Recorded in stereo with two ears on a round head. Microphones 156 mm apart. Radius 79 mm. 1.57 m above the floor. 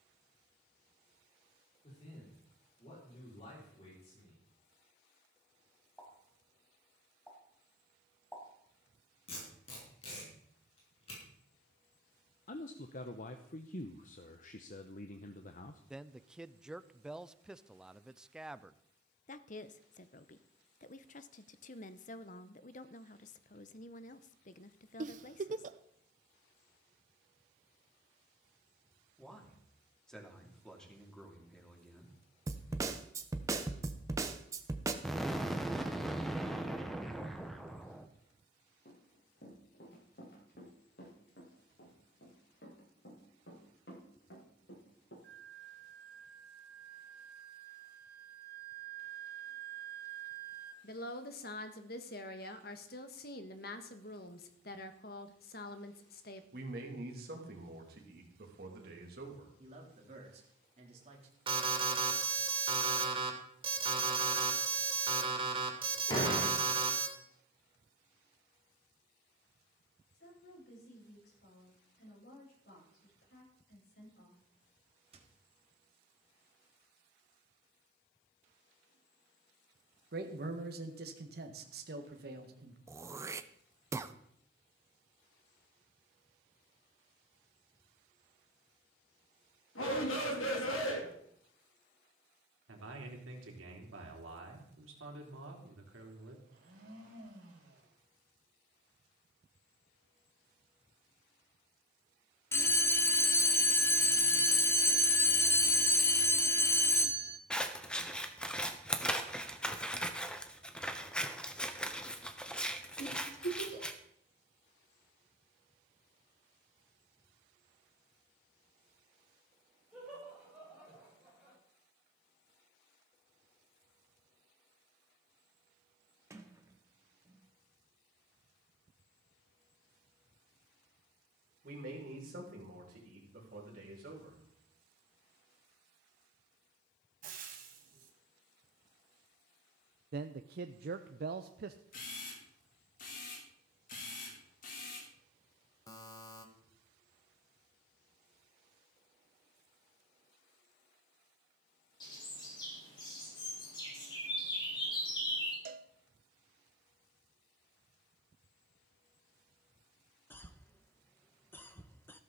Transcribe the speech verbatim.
Within, what new life waits me? I must look out a wife for you, sir, she said, leading him to the house. Then the kid jerked Belle's pistol out of its scabbard. Fact is, said Roby, that we've trusted to two men so long that we don't know how to suppose anyone else big enough to fill their places. Why? Said I, flushing and growing pale again. Below the sides of this area are still seen the massive rooms that are called Solomon's Stable. We may need something more to eat before the day is over. He loved the birds and disliked... Several busy weeks followed, and a large box was packed and sent off. Great murmurs and discontents still prevailed. In Have I anything to gain by a lie? Responded Maud with a curling lip. We may need something more to eat before the day is over. Then the kid jerked Belle's pistol.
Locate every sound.
1.8 s a man speaking: 35° left (ahead or behind), 5.5 m
6.0 s a pop: 5° left (ahead or behind), 4 m
9.3 s tape being pulled: 30° left (ahead or behind), 5 m
12.5 s a man speaking: 50° left (ahead or behind), 0.9 m
15.9 s a man speaking: 5° right (ahead or behind), 0.6 m
19.3 s a woman speaking: 45° left (ahead or behind), 0.7 m
25.0 s a giggle: 45° right (ahead or behind), 0.6 m
29.2 s a man speaking: 5° left (ahead or behind), 3 m
32.5 s a snare drum: 20° right (ahead or behind), 0.9 m
35.0 s an explosion: centre (ahead or behind), 1.2 m
38.9 s running footsteps: 50° left (ahead or behind), 6 m; by 45.1 s 60° left (ahead or behind), 10 m
45.2 s a flute: 60° right (ahead or behind), 1.3 m
50.8 s a woman speaking: 55° left (ahead or behind), 1.4 m
56.5 s a man speaking: 55° right (ahead or behind), 3 m
59.6 s a man speaking: 35° right (ahead or behind), 3.5 m
61.5 s an alarm: 30° right (ahead or behind), 3 m
66.1 s a door slam: 25° left (ahead or behind), 4.5 m
70.1 s a woman speaking: 60° left (ahead or behind), 9 m
75.1 s a squeak: 35° right (ahead or behind), 1.8 m
80.1 s a man speaking: 55° right (ahead or behind), 1.9 m
82.9 s throat clearing: 15° right (ahead or behind), 0.6 m
89.8 s a shout: 80° left, 3.5 m
92.7 s a man speaking: 85° right, 3.5 m
96.5 s a blender: 60° right (ahead or behind), 8 m
102.5 s a bell: 15° left (ahead or behind), 1.2 m
107.5 s scissors: 5° left (ahead or behind), 0.9 m
113.0 s a giggle: 75° left (ahead or behind), 4.5 m
119.9 s laughter: 5° right (ahead or behind), 9.5 m
126.3 s a sliding door: 15° right (ahead or behind), 1.2 m
131.6 s a man speaking: 50° right (ahead or behind), 6 m
137.2 s frying: 50° right (ahead or behind), 2 m
140.1 s a man speaking: 60° right (ahead or behind), 0.6 m
141.9 s a camera shutter: 45° left (ahead or behind), 3 m
145.9 s a buzzer: 20° left (ahead or behind), 1.5 m
152.0 s a bird: 25° left (ahead or behind), 5 m
155.7 s a cowbell: 55° right (ahead or behind), 0.8 m
160.3 s a cough: 10° left (ahead or behind), 1.0 m